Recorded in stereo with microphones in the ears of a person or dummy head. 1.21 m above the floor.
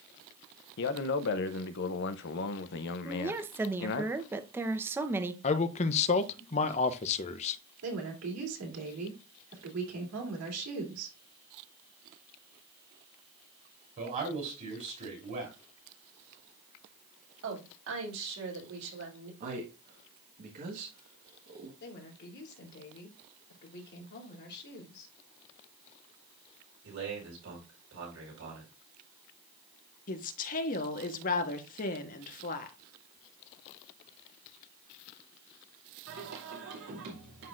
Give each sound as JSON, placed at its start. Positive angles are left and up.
{"t": 0.8, "sound": "a man speaking", "side_deg": 60, "distance_m": 0.7}
{"t": 3.0, "sound": "a woman speaking", "side_deg": -15, "distance_m": 0.8}
{"t": 5.4, "sound": "a man speaking", "side_deg": 35, "distance_m": 0.7}
{"t": 7.8, "sound": "a woman speaking", "side_deg": -85, "distance_m": 3.0}
{"t": 14.0, "sound": "a man speaking", "side_deg": -35, "distance_m": 3.5}
{"t": 17.4, "sound": "a woman speaking", "side_deg": -75, "distance_m": 3.0}
{"t": 19.4, "sound": "a man speaking", "side_deg": -45, "distance_m": 1.6}
{"t": 21.8, "sound": "a woman speaking", "side_deg": 60, "distance_m": 3.5}
{"t": 26.8, "sound": "a man speaking", "side_deg": -70, "distance_m": 4.5}
{"t": 30.1, "sound": "a woman speaking", "side_deg": 45, "distance_m": 1.1}
{"t": 36.1, "sound": "singing", "side_deg": -60, "distance_m": 2.5}